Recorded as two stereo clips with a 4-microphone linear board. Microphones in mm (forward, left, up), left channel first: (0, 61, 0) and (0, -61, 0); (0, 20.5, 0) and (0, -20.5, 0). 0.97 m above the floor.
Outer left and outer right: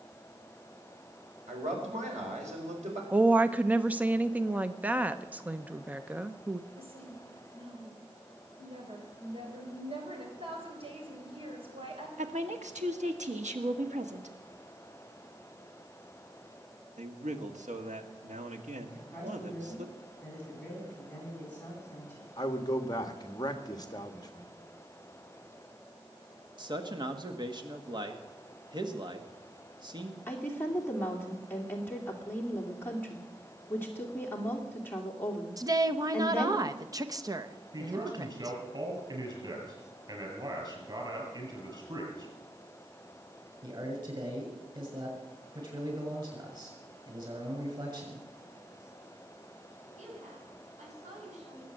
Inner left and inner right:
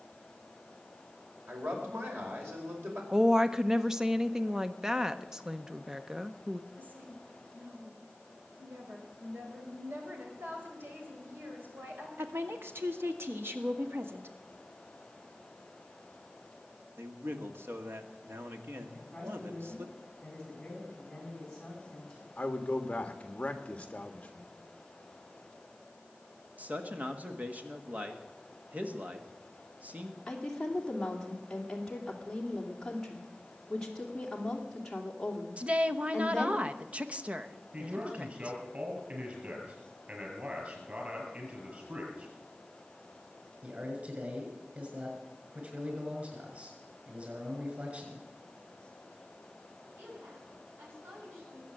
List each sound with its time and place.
1.5 s a man speaking: 75° right (ahead or behind), 4.5 m
3.1 s a woman speaking: 10° right (ahead or behind), 0.7 m
6.7 s a woman speaking: 50° right (ahead or behind), 4.5 m
12.2 s a woman speaking: 75° right (ahead or behind), 1.6 m
17.0 s a man speaking: 80° right, 1.6 m
18.9 s a man speaking: 15° left (ahead or behind), 8 m
22.4 s a man speaking: 35° left (ahead or behind), 1.7 m
26.6 s a man speaking: 35° right (ahead or behind), 1.4 m
30.3 s a woman speaking: 15° left (ahead or behind), 2.5 m
35.6 s a woman speaking: 30° right (ahead or behind), 0.9 m
37.7 s a man speaking: 40° right (ahead or behind), 6.5 m
43.6 s a man speaking: 40° right (ahead or behind), 6.5 m
49.9 s a woman speaking: 75° right (ahead or behind), 8 m